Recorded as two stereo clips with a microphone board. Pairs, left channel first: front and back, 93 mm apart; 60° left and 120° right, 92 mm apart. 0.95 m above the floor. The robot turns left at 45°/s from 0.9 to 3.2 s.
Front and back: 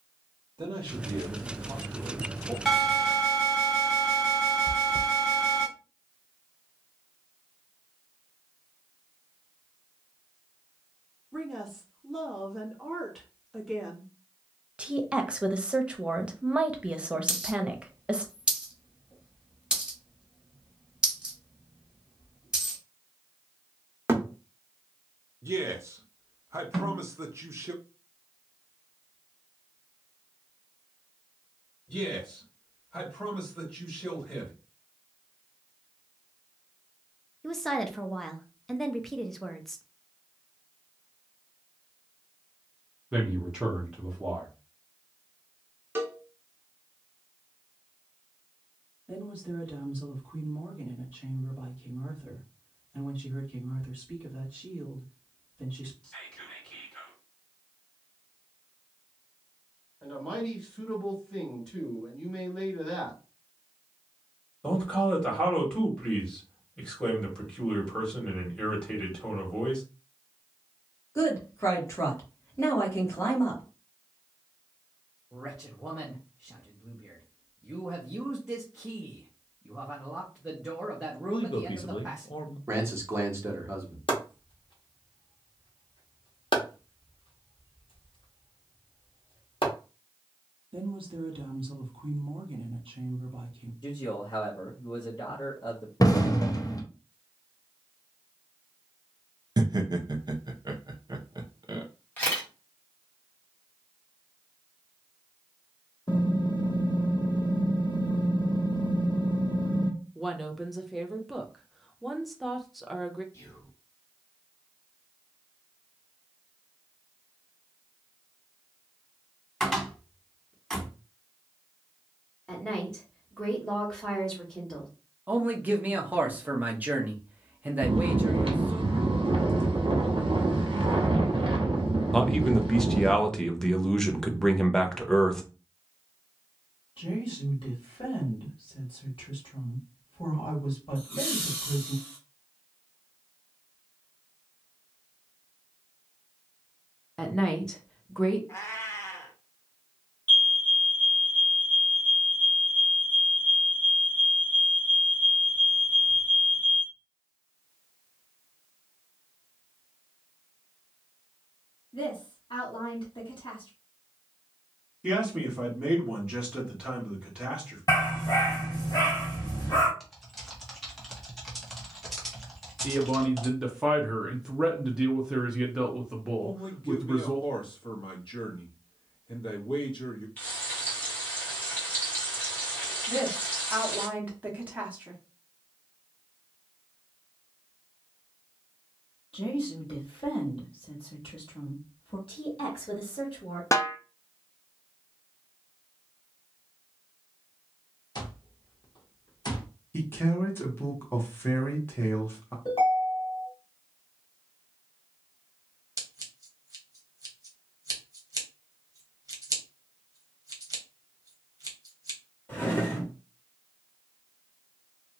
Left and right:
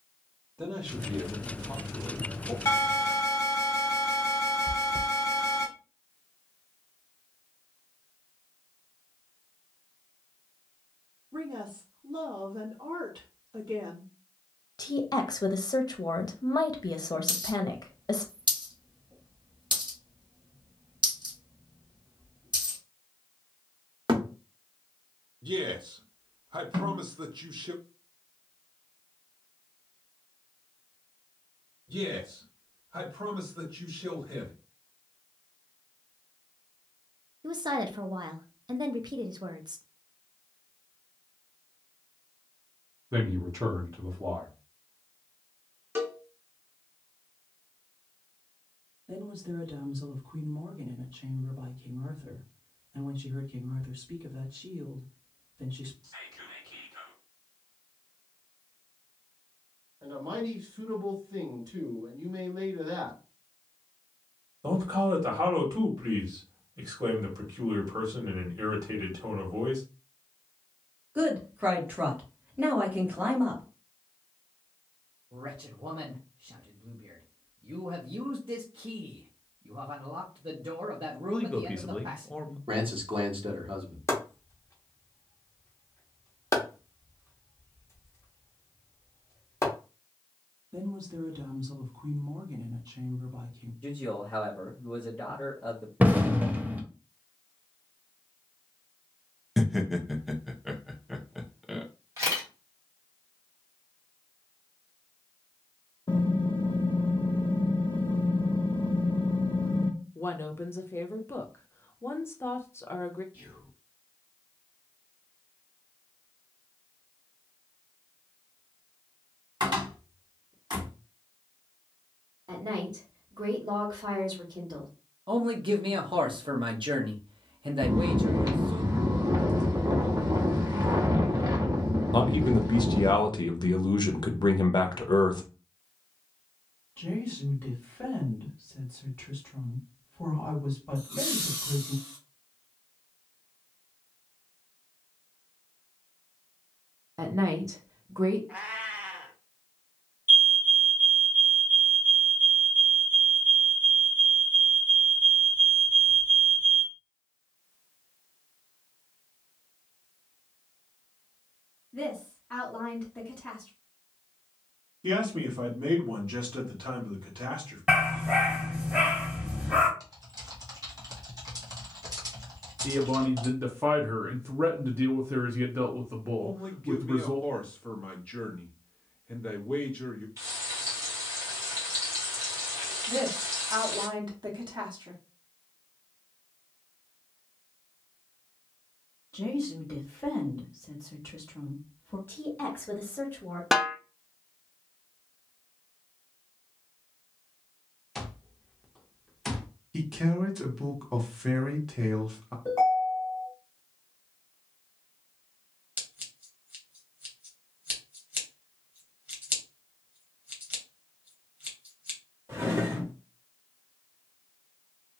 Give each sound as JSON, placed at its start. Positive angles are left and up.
{"t": 0.6, "sound": "a man speaking", "azimuth_deg": 165, "distance_m": 0.8}
{"t": 2.6, "sound": "an alarm", "azimuth_deg": 95, "distance_m": 1.2}
{"t": 4.7, "sound": "chewing", "azimuth_deg": 100, "distance_m": 0.7}
{"t": 11.3, "sound": "a woman speaking", "azimuth_deg": -90, "distance_m": 1.2}
{"t": 14.8, "sound": "a woman speaking", "azimuth_deg": 100, "distance_m": 0.6}
{"t": 17.3, "sound": "a dropped coin", "azimuth_deg": -100, "distance_m": 1.5}
{"t": 24.1, "sound": "a thud", "azimuth_deg": -120, "distance_m": 0.8}
{"t": 25.4, "sound": "a man speaking", "azimuth_deg": -130, "distance_m": 0.7}
{"t": 26.7, "sound": "a snare drum", "azimuth_deg": -90, "distance_m": 1.8}
{"t": 31.9, "sound": "a man speaking", "azimuth_deg": -90, "distance_m": 1.8}
{"t": 37.4, "sound": "a woman speaking", "azimuth_deg": -85, "distance_m": 0.6}
{"t": 43.1, "sound": "a man speaking", "azimuth_deg": -105, "distance_m": 0.9}
{"t": 46.0, "sound": "a cowbell", "azimuth_deg": -150, "distance_m": 0.6}
{"t": 49.1, "sound": "a woman speaking", "azimuth_deg": -100, "distance_m": 1.5}
{"t": 56.0, "sound": "whispering", "azimuth_deg": -80, "distance_m": 1.7}
{"t": 60.0, "sound": "a man speaking", "azimuth_deg": -85, "distance_m": 1.8}
{"t": 64.6, "sound": "a man speaking", "azimuth_deg": -80, "distance_m": 1.7}
{"t": 71.2, "sound": "a woman speaking", "azimuth_deg": -55, "distance_m": 1.2}
{"t": 75.3, "sound": "a man speaking", "azimuth_deg": -95, "distance_m": 0.8}
{"t": 81.3, "sound": "a man speaking", "azimuth_deg": -20, "distance_m": 0.6}
{"t": 82.7, "sound": "a man speaking", "azimuth_deg": -120, "distance_m": 1.1}
{"t": 84.1, "sound": "chopping", "azimuth_deg": 5, "distance_m": 0.9}
{"t": 90.7, "sound": "a woman speaking", "azimuth_deg": -165, "distance_m": 1.1}
{"t": 93.8, "sound": "a man speaking", "azimuth_deg": -10, "distance_m": 0.9}
{"t": 96.0, "sound": "an explosion", "azimuth_deg": -50, "distance_m": 0.5}
{"t": 99.6, "sound": "laughter", "azimuth_deg": 150, "distance_m": 0.7}
{"t": 102.2, "sound": "a camera shutter", "azimuth_deg": -70, "distance_m": 1.3}
{"t": 106.1, "sound": "typing on a keyboard", "azimuth_deg": 30, "distance_m": 0.8}
{"t": 110.2, "sound": "a woman speaking", "azimuth_deg": 90, "distance_m": 0.5}
{"t": 113.3, "sound": "whispering", "azimuth_deg": -55, "distance_m": 1.5}
{"t": 119.6, "sound": "a cupboard door", "azimuth_deg": -90, "distance_m": 1.8}
{"t": 122.5, "sound": "a woman speaking", "azimuth_deg": -85, "distance_m": 1.4}
{"t": 125.3, "sound": "a man speaking", "azimuth_deg": -110, "distance_m": 0.8}
{"t": 127.8, "sound": "snoring", "azimuth_deg": -165, "distance_m": 1.0}
{"t": 132.1, "sound": "a man speaking", "azimuth_deg": 85, "distance_m": 0.6}
{"t": 137.0, "sound": "a woman speaking", "azimuth_deg": -10, "distance_m": 1.6}
{"t": 140.9, "sound": "laughter", "azimuth_deg": -75, "distance_m": 1.5}
{"t": 147.2, "sound": "a woman speaking", "azimuth_deg": -80, "distance_m": 0.6}
{"t": 148.5, "sound": "a cat meowing", "azimuth_deg": -50, "distance_m": 0.7}
{"t": 150.3, "sound": "a fire alarm", "azimuth_deg": -70, "distance_m": 1.8}
{"t": 161.9, "sound": "a woman speaking", "azimuth_deg": -15, "distance_m": 1.2}
{"t": 165.0, "sound": "a man speaking", "azimuth_deg": -100, "distance_m": 1.2}
{"t": 167.9, "sound": "a dog barking", "azimuth_deg": -40, "distance_m": 1.4}
{"t": 170.0, "sound": "typing on a keyboard", "azimuth_deg": -90, "distance_m": 1.0}
{"t": 172.8, "sound": "a man speaking", "azimuth_deg": -110, "distance_m": 0.6}
{"t": 176.4, "sound": "a man speaking", "azimuth_deg": -15, "distance_m": 1.0}
{"t": 180.4, "sound": "frying", "azimuth_deg": -70, "distance_m": 1.3}
{"t": 183.1, "sound": "a woman speaking", "azimuth_deg": -110, "distance_m": 1.1}
{"t": 189.3, "sound": "a woman speaking", "azimuth_deg": 5, "distance_m": 1.2}
{"t": 192.3, "sound": "a woman speaking", "azimuth_deg": -5, "distance_m": 1.7}
{"t": 193.7, "sound": "a snare drum", "azimuth_deg": -35, "distance_m": 0.5}
{"t": 198.2, "sound": "an alarm clock", "azimuth_deg": -30, "distance_m": 0.8}
{"t": 199.9, "sound": "a man speaking", "azimuth_deg": -40, "distance_m": 1.0}
{"t": 202.7, "sound": "a ringtone", "azimuth_deg": -5, "distance_m": 1.6}
{"t": 206.0, "sound": "scissors", "azimuth_deg": 180, "distance_m": 0.9}
{"t": 212.5, "sound": "a drawer", "azimuth_deg": -65, "distance_m": 1.3}